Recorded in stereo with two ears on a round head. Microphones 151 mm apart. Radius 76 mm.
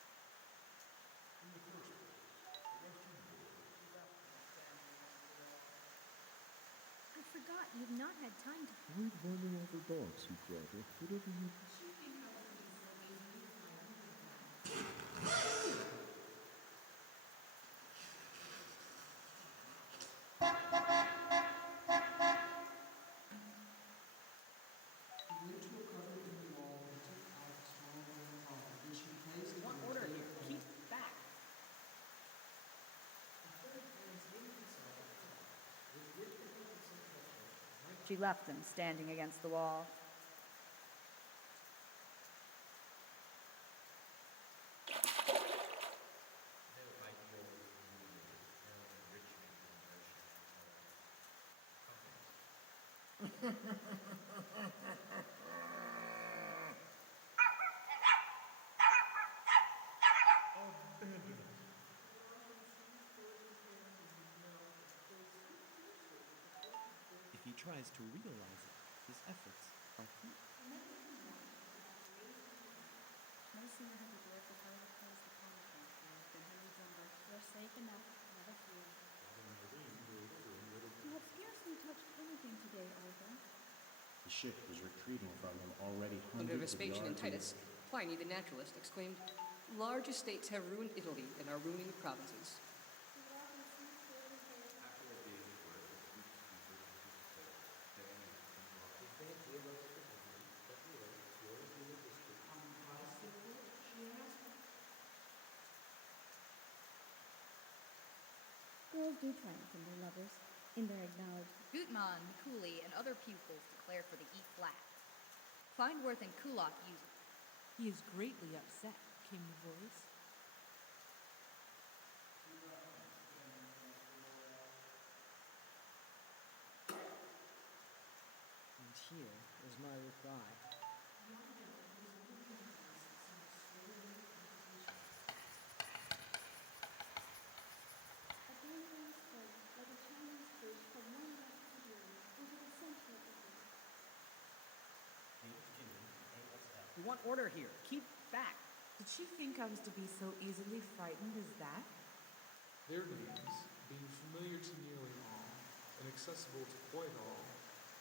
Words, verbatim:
In the first place, the rescue board was left in a family hospital. I forgot you've not had time to... Why running over dogs, you driver? Whatever you... She thinks I was being so lazy with my own. She left them standing against the wall. If he tries to realize it, his efforts are futile. No sooner had the door prepared to close the conference than Henry Dunbar, "You're safe enough, never fear." You have scarcely touched anything today, Arthur. The ship was retreating from him already. Under Vespasian and Titus, Pliny the naturalist exclaimed, "Large estates have ruined Italy and are ruining the provinces." Girls do triumph in their lovers, in their acknowledged. Gutmann, Cooley, and other pupils declare for the E flat. Klindworth and Kullak use it. He is greatly upset, came the voice. And here is my reply. We want order here. Keep back. Did she think I was to be so easily frightened as that? Their names, being familiar to nearly all, and accessible to quite all,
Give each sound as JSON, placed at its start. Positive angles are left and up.
{"t": 1.4, "sound": "a man speaking", "side_deg": -50, "distance_m": 4.5}
{"t": 3.8, "sound": "a woman speaking", "side_deg": 80, "distance_m": 2.5}
{"t": 7.1, "sound": "a woman speaking", "side_deg": -55, "distance_m": 0.7}
{"t": 8.9, "sound": "a man speaking", "side_deg": -40, "distance_m": 0.6}
{"t": 11.6, "sound": "a woman speaking", "side_deg": 75, "distance_m": 9.0}
{"t": 14.6, "sound": "a zipper", "side_deg": -50, "distance_m": 3.0}
{"t": 20.4, "sound": "a car horn", "side_deg": -25, "distance_m": 2.0}
{"t": 23.3, "sound": "a snare drum", "side_deg": -70, "distance_m": 2.5}
{"t": 25.3, "sound": "a woman speaking", "side_deg": 30, "distance_m": 5.5}
{"t": 29.5, "sound": "a man speaking", "side_deg": 35, "distance_m": 1.4}
{"t": 33.4, "sound": "a man speaking", "side_deg": 55, "distance_m": 3.5}
{"t": 38.1, "sound": "a woman speaking", "side_deg": -10, "distance_m": 0.5}
{"t": 44.9, "sound": "a splash", "side_deg": -35, "distance_m": 0.8}
{"t": 46.7, "sound": "a man speaking", "side_deg": -70, "distance_m": 3.5}
{"t": 53.2, "sound": "laughter", "side_deg": -25, "distance_m": 1.1}
{"t": 57.4, "sound": "a dog barking", "side_deg": -60, "distance_m": 0.7}
{"t": 60.5, "sound": "a man speaking", "side_deg": -65, "distance_m": 2.5}
{"t": 62.0, "sound": "a woman speaking", "side_deg": -75, "distance_m": 2.5}
{"t": 67.3, "sound": "a man speaking", "side_deg": -45, "distance_m": 0.6}
{"t": 70.6, "sound": "a woman speaking", "side_deg": -15, "distance_m": 5.5}
{"t": 73.5, "sound": "a woman speaking", "side_deg": 55, "distance_m": 1.2}
{"t": 77.3, "sound": "a woman speaking", "side_deg": 30, "distance_m": 1.3}
{"t": 79.2, "sound": "a man speaking", "side_deg": -50, "distance_m": 2.5}
{"t": 81.0, "sound": "a woman speaking", "side_deg": 10, "distance_m": 1.5}
{"t": 84.2, "sound": "a man speaking", "side_deg": -35, "distance_m": 1.2}
{"t": 86.4, "sound": "a man speaking", "side_deg": 0, "distance_m": 1.1}
{"t": 93.2, "sound": "a woman speaking", "side_deg": -35, "distance_m": 2.0}
{"t": 94.8, "sound": "a man speaking", "side_deg": -15, "distance_m": 6.0}
{"t": 99.0, "sound": "a man speaking", "side_deg": 15, "distance_m": 2.5}
{"t": 102.5, "sound": "a woman speaking", "side_deg": -5, "distance_m": 9.0}
{"t": 108.9, "sound": "a woman speaking", "side_deg": -35, "distance_m": 0.5}
{"t": 111.7, "sound": "a woman speaking", "side_deg": 50, "distance_m": 0.7}
{"t": 117.8, "sound": "a woman speaking", "side_deg": 35, "distance_m": 0.5}
{"t": 122.4, "sound": "a woman speaking", "side_deg": 35, "distance_m": 8.0}
{"t": 126.9, "sound": "a thud", "side_deg": 55, "distance_m": 3.5}
{"t": 128.8, "sound": "a man speaking", "side_deg": 40, "distance_m": 0.7}
{"t": 131.2, "sound": "a woman speaking", "side_deg": 80, "distance_m": 7.5}
{"t": 134.9, "sound": "writing", "side_deg": 25, "distance_m": 1.6}
{"t": 138.5, "sound": "a woman speaking", "side_deg": -40, "distance_m": 1.6}
{"t": 145.4, "sound": "a man speaking", "side_deg": -10, "distance_m": 5.5}
{"t": 147.0, "sound": "a man speaking", "side_deg": 45, "distance_m": 0.7}
{"t": 149.0, "sound": "a woman speaking", "side_deg": -15, "distance_m": 1.1}
{"t": 152.9, "sound": "a man speaking", "side_deg": 30, "distance_m": 1.9}